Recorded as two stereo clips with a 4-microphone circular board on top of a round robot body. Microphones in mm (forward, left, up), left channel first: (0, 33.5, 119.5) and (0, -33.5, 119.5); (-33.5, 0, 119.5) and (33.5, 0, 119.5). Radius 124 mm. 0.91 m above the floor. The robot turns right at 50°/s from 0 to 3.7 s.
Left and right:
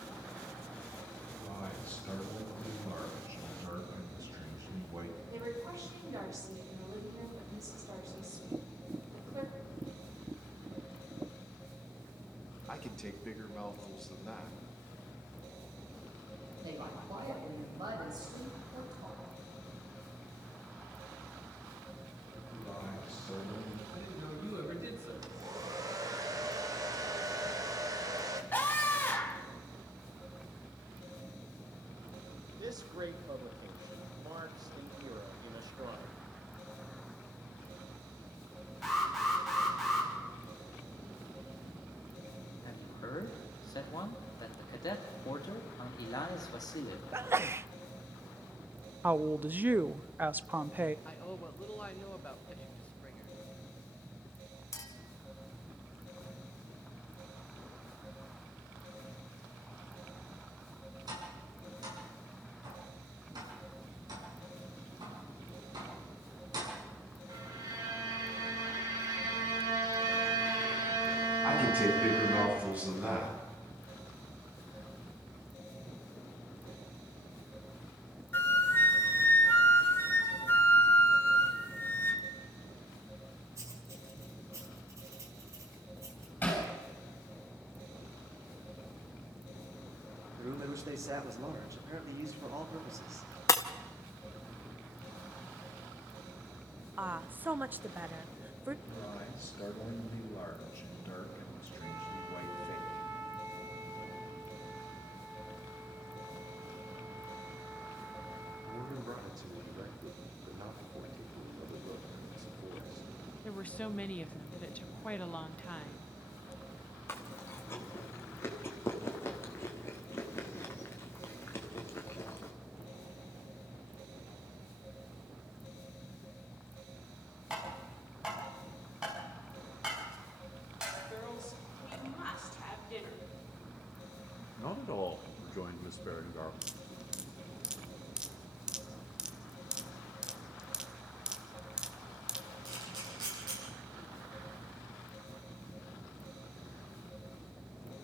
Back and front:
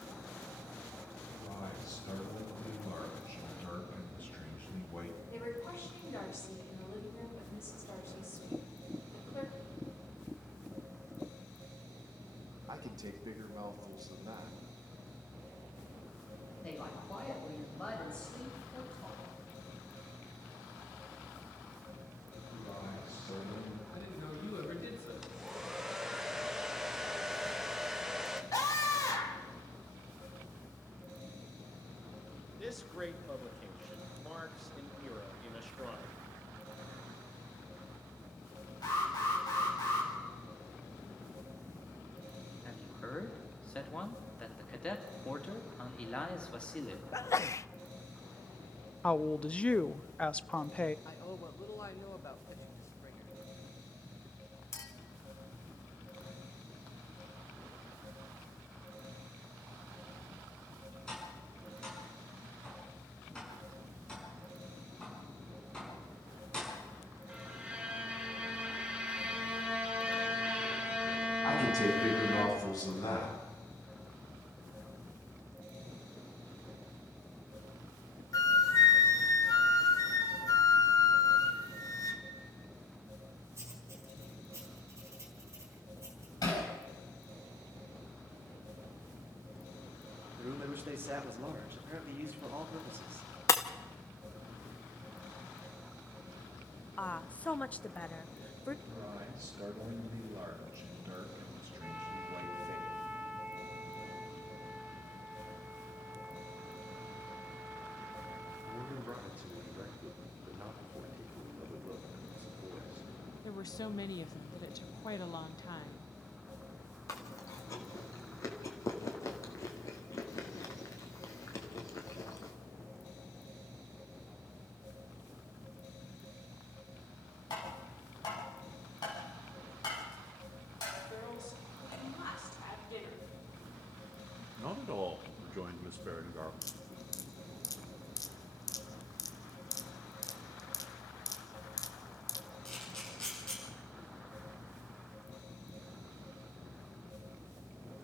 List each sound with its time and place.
1.3 s a man speaking: 125° left, 7 m; by 5.2 s 115° right, 7 m
5.3 s a woman speaking: 130° right, 5.5 m
8.5 s tapping: 80° right, 0.7 m
12.7 s a man speaking: 5° left, 2 m
16.6 s a woman speaking: 110° right, 4 m
22.5 s a man speaking: 175° left, 7.5 m
23.9 s a man speaking: 140° right, 8.5 m
25.2 s a hair dryer: 85° right, 1.8 m
28.5 s a scream: 150° left, 2.5 m
32.6 s a man speaking: 90° right, 1.9 m
38.8 s an alarm: 175° left, 6 m
42.6 s a man speaking: 105° left, 2.5 m
47.1 s a sneeze: 140° right, 0.5 m
49.0 s a woman speaking: 125° right, 0.6 m
51.0 s a man speaking: 155° left, 1.2 m
54.7 s a clink: 135° left, 2 m
61.1 s tapping: 105° right, 7 m
67.3 s a violin: 75° right, 6.5 m
71.4 s a man speaking: 155° right, 8 m
78.3 s a flute: 145° left, 1.5 m
83.5 s writing: 50° right, 4 m
86.4 s hammering: 155° left, 7 m
90.4 s a man speaking: 55° right, 2.5 m
93.5 s breaking glass: 130° left, 0.7 m
97.0 s a woman speaking: 130° right, 0.8 m
98.8 s a man speaking: 45° left, 3 m
101.8 s a flute: 80° right, 3.5 m
108.7 s a man speaking: 65° right, 2 m
113.4 s a woman speaking: 160° left, 0.8 m
117.1 s chewing: 140° left, 2 m
127.5 s tapping: 170° right, 6 m
131.0 s a woman speaking: 165° left, 4 m
134.6 s a man speaking: 55° left, 1.0 m
136.6 s dripping: 170° right, 1.2 m
142.7 s a camera shutter: 100° right, 6 m